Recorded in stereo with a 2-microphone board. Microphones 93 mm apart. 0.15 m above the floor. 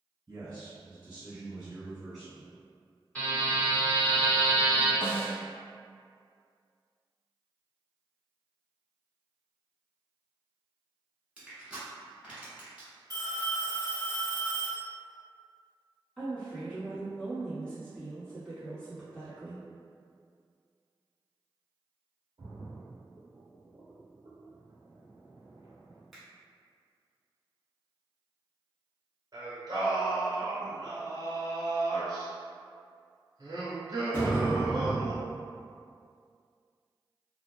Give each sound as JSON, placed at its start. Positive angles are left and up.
{"t": 0.3, "sound": "a man speaking", "side_deg": -35, "distance_m": 1.4}
{"t": 3.1, "sound": "a buzzer", "side_deg": 15, "distance_m": 1.4}
{"t": 5.0, "sound": "a snare drum", "side_deg": 25, "distance_m": 0.6}
{"t": 11.4, "sound": "crushing", "side_deg": -10, "distance_m": 1.0}
{"t": 13.1, "sound": "a phone ringing", "side_deg": 40, "distance_m": 1.4}
{"t": 16.2, "sound": "a woman speaking", "side_deg": 10, "distance_m": 1.1}
{"t": 22.4, "sound": "a splash", "side_deg": -60, "distance_m": 0.7}
{"t": 26.1, "sound": "a finger snap", "side_deg": 0, "distance_m": 0.9}
{"t": 29.3, "sound": "singing", "side_deg": -50, "distance_m": 0.8}
{"t": 34.1, "sound": "an explosion", "side_deg": 25, "distance_m": 1.1}